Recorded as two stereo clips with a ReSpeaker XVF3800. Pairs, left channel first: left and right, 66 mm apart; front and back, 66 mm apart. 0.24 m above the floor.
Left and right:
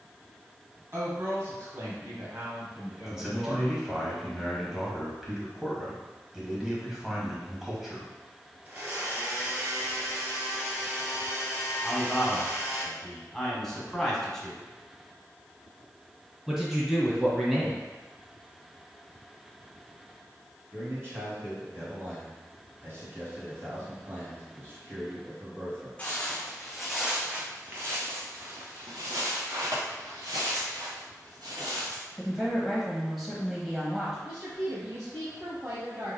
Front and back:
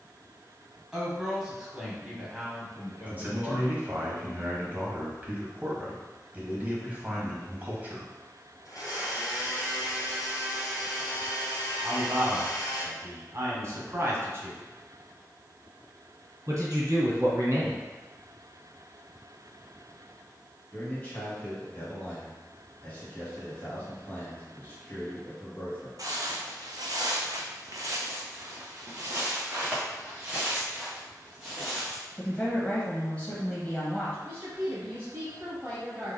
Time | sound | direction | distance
0.9 | a woman speaking | 105° right | 1.7 m
3.1 | a man speaking | 165° right | 1.4 m
8.7 | a blender | 30° right | 1.7 m
11.8 | a man speaking | 170° left | 1.4 m
16.5 | a man speaking | 170° right | 2 m
20.7 | a man speaking | 55° right | 2 m
26.0 | footsteps | 160° left | 1.0 m
32.2 | a woman speaking | straight ahead | 1.0 m
34.2 | a woman speaking | 120° right | 2 m